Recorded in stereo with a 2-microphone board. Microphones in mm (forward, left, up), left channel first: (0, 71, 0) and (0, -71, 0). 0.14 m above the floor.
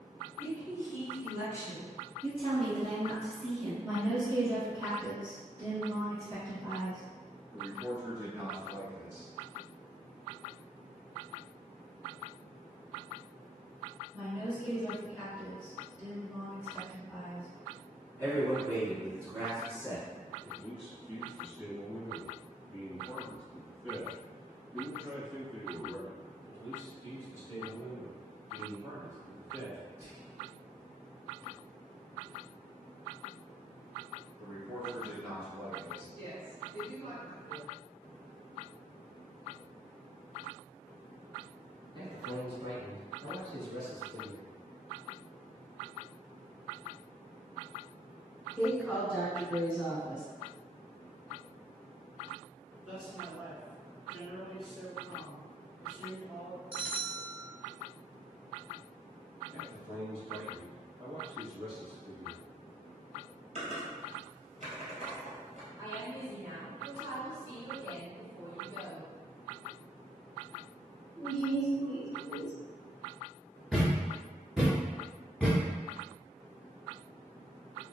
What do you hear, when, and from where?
0.4 s a woman speaking: 20° right (ahead or behind), 1.8 m
2.2 s a woman speaking: 50° right (ahead or behind), 1.9 m
3.8 s a woman speaking: 25° right (ahead or behind), 1.2 m
7.5 s a man speaking: 15° right (ahead or behind), 1.3 m
14.1 s a woman speaking: 15° right (ahead or behind), 1.9 m
18.2 s a man speaking: 20° right (ahead or behind), 1.1 m
20.4 s a man speaking: 5° right (ahead or behind), 1.8 m
26.4 s a man speaking: 25° right (ahead or behind), 1.4 m
30.0 s whispering: 30° right (ahead or behind), 1.4 m
34.4 s a man speaking: 5° left (ahead or behind), 1.6 m
36.1 s a woman speaking: 35° right (ahead or behind), 1.9 m
42.0 s a man speaking: 35° right (ahead or behind), 1.3 m
48.6 s a woman speaking: 10° right (ahead or behind), 1.1 m
52.8 s a man speaking: centre (ahead or behind), 1.3 m
56.7 s a bell: 10° right (ahead or behind), 0.6 m
59.5 s a man speaking: 40° right (ahead or behind), 1.3 m
63.5 s typing on a keyboard: 55° right (ahead or behind), 1.3 m
65.8 s a woman speaking: 25° right (ahead or behind), 1.8 m
71.2 s a woman speaking: 35° right (ahead or behind), 1.6 m
73.7 s a thud: centre (ahead or behind), 1.0 m